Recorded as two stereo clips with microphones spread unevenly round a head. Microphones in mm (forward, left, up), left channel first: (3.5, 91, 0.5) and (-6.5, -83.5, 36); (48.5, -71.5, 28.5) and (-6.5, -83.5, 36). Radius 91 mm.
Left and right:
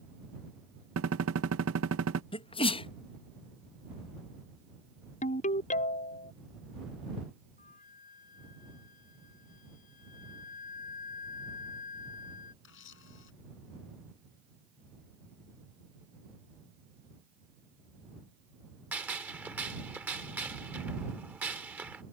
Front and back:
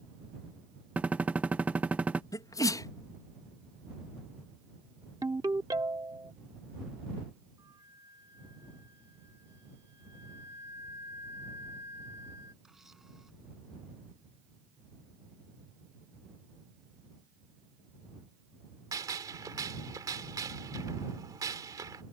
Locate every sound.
1.0 s a gunshot: 105° right
2.3 s a sneeze: 25° left
5.2 s a ringtone: 140° left
7.6 s a flute: 130° left
12.6 s a camera shutter: 105° left
18.9 s a gunshot: 170° right